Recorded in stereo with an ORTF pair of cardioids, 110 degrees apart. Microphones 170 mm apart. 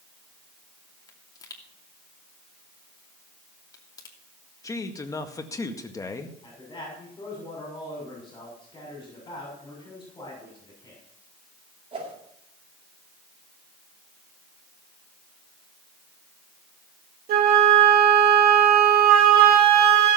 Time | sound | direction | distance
1.1 | a pop | 25° left | 2.5 m
4.6 | a man speaking | 20° left | 1.8 m
6.4 | a man speaking | 25° left | 6.5 m
11.9 | a whoosh | 35° right | 6.5 m
17.3 | a flute | 60° right | 3 m